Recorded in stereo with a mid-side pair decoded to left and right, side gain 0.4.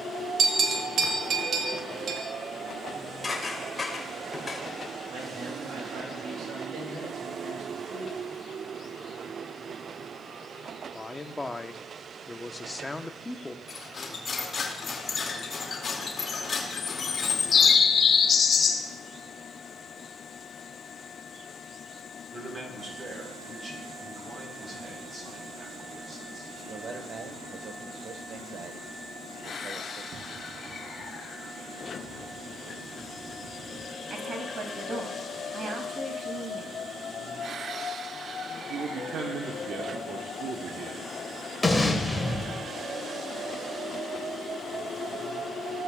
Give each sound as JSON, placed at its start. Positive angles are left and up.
{"t": 0.4, "sound": "a bell", "azimuth_deg": -60, "distance_m": 1.5}
{"t": 2.9, "sound": "dishes clattering", "azimuth_deg": 30, "distance_m": 3.5}
{"t": 5.1, "sound": "a man speaking", "azimuth_deg": -65, "distance_m": 6.0}
{"t": 10.9, "sound": "a man speaking", "azimuth_deg": 20, "distance_m": 1.0}
{"t": 13.7, "sound": "cutlery clinking", "azimuth_deg": 45, "distance_m": 2.5}
{"t": 16.8, "sound": "a bird", "azimuth_deg": 55, "distance_m": 1.0}
{"t": 22.3, "sound": "a man speaking", "azimuth_deg": -30, "distance_m": 4.5}
{"t": 26.7, "sound": "a man speaking", "azimuth_deg": -65, "distance_m": 1.5}
{"t": 30.1, "sound": "tapping", "azimuth_deg": -50, "distance_m": 3.5}
{"t": 34.1, "sound": "a woman speaking", "azimuth_deg": -50, "distance_m": 2.5}
{"t": 38.7, "sound": "a man speaking", "azimuth_deg": -65, "distance_m": 1.2}
{"t": 41.6, "sound": "an explosion", "azimuth_deg": 15, "distance_m": 1.6}